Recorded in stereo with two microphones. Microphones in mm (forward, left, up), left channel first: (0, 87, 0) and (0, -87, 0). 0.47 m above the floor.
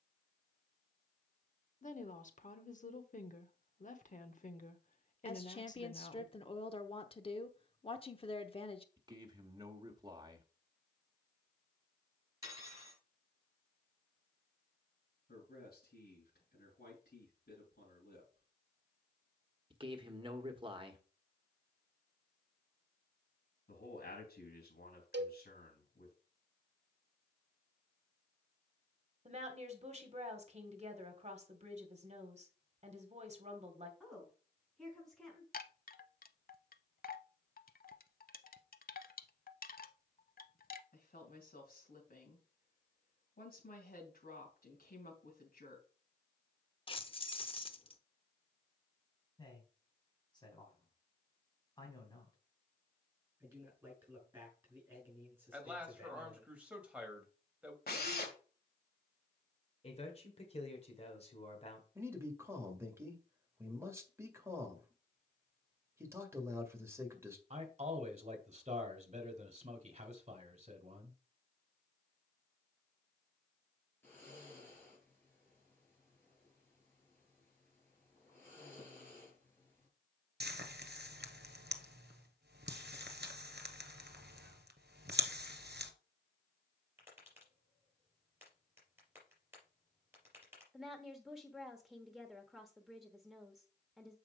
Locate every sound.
1.8 s a woman speaking: 45° left (ahead or behind), 1.1 m
5.2 s a woman speaking: 30° left (ahead or behind), 0.8 m
9.0 s a man speaking: 25° right (ahead or behind), 1.2 m
12.4 s cutlery clinking: 20° right (ahead or behind), 4.5 m
15.3 s a man speaking: 65° left (ahead or behind), 3 m
19.7 s a man speaking: 30° right (ahead or behind), 1.3 m
23.7 s a man speaking: 65° left (ahead or behind), 3.5 m
25.1 s a cowbell: 85° right, 0.8 m
29.2 s a woman speaking: 40° right (ahead or behind), 1.6 m
34.0 s a woman speaking: centre (ahead or behind), 4 m
35.5 s a chime: 60° left (ahead or behind), 0.7 m
40.9 s a woman speaking: 60° left (ahead or behind), 3 m
46.9 s keys jangling: 30° left (ahead or behind), 0.7 m
49.4 s a man speaking: 25° left (ahead or behind), 3.5 m
53.4 s a man speaking: 15° right (ahead or behind), 5.5 m
55.5 s a man speaking: 5° right (ahead or behind), 1.9 m
57.9 s a drill: 65° left (ahead or behind), 2 m
59.8 s a man speaking: 35° left (ahead or behind), 1.9 m
62.0 s a man speaking: 15° right (ahead or behind), 1.9 m
67.5 s a man speaking: 40° right (ahead or behind), 1.9 m
74.0 s snoring: 10° left (ahead or behind), 4 m
80.4 s frying: 75° right (ahead or behind), 1.1 m
87.0 s tapping: 10° right (ahead or behind), 4 m
90.7 s a woman speaking: centre (ahead or behind), 1.0 m